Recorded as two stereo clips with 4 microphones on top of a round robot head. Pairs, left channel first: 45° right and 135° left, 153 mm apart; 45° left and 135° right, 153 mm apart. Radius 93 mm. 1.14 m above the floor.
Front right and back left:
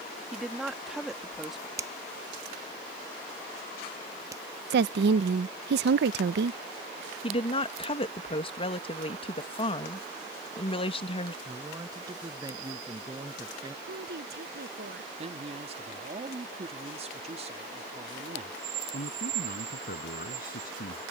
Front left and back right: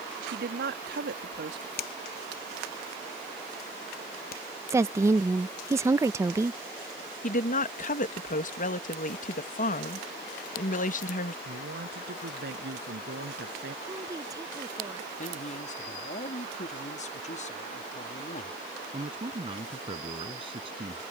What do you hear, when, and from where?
0.3 s a woman speaking: 135° right
1.8 s a finger snap: 65° left
4.7 s a woman speaking: 150° left
7.2 s a woman speaking: 10° left
11.4 s a man speaking: 155° right
13.8 s a woman speaking: 155° left
15.2 s a man speaking: 85° left
18.9 s a man speaking: 75° right